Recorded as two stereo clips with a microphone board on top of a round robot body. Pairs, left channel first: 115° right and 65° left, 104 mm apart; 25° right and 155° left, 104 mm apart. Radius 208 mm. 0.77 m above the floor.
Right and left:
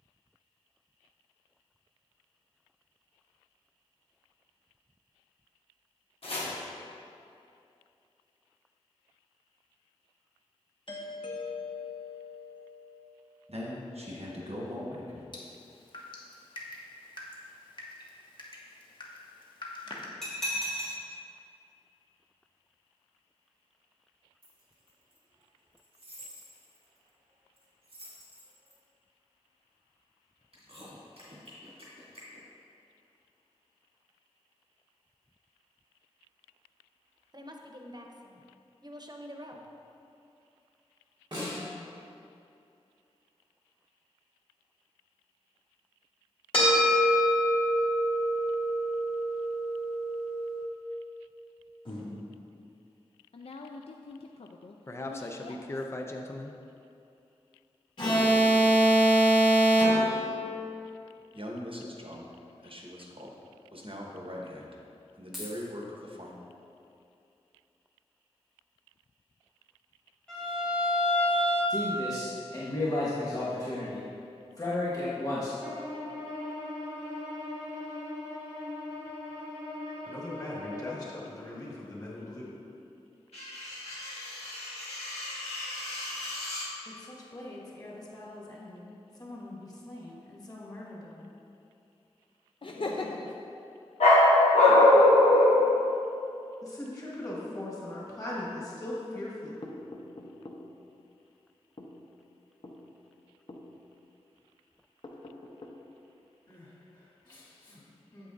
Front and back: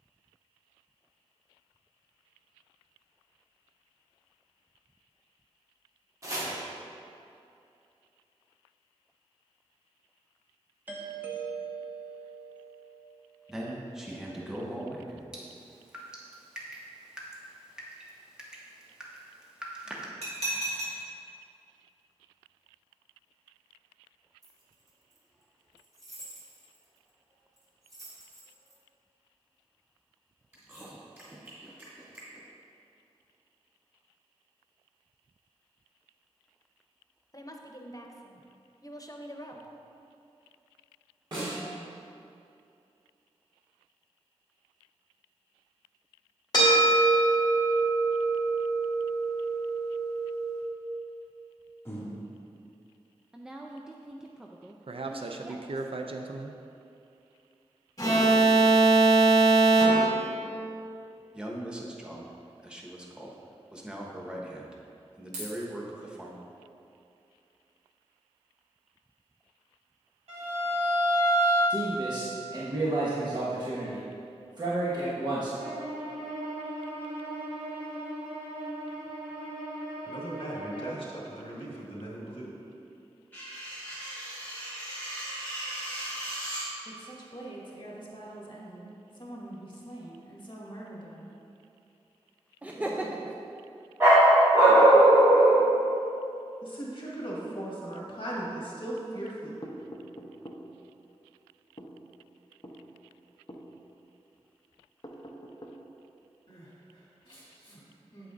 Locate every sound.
6.2 s chopping: 145° right, 1.4 m
10.9 s a doorbell: 135° right, 1.5 m
13.5 s a man speaking: 70° left, 1.4 m
15.3 s dripping: 125° right, 1.4 m
20.2 s dishes clattering: 160° left, 2 m
24.4 s keys jangling: 100° left, 2 m
30.5 s chewing: 90° left, 2.5 m
37.3 s a woman speaking: 25° left, 0.9 m
41.3 s a snare drum: 115° left, 2.5 m
46.5 s a bell: 75° right, 2 m
51.9 s breathing: 90° right, 2 m
53.3 s a woman speaking: 120° right, 0.5 m
54.9 s a man speaking: 175° right, 0.6 m
58.0 s an alarm: 75° right, 1.8 m
61.3 s a man speaking: 80° left, 1.2 m
65.3 s a dropped coin: 155° left, 0.6 m
70.3 s a violin: 165° left, 1.2 m
71.7 s a man speaking: 165° right, 1.4 m
75.6 s a violin: 125° left, 2 m
80.0 s a man speaking: 55° right, 1.7 m
83.3 s cutlery clinking: 95° right, 2 m
86.8 s a woman speaking: 60° right, 1.6 m
92.6 s laughter: 130° right, 0.7 m
94.0 s a dog barking: 130° right, 0.6 m
96.6 s a woman speaking: 60° right, 1.8 m
99.6 s knocking: 70° right, 0.7 m
106.5 s crying: 65° right, 2.5 m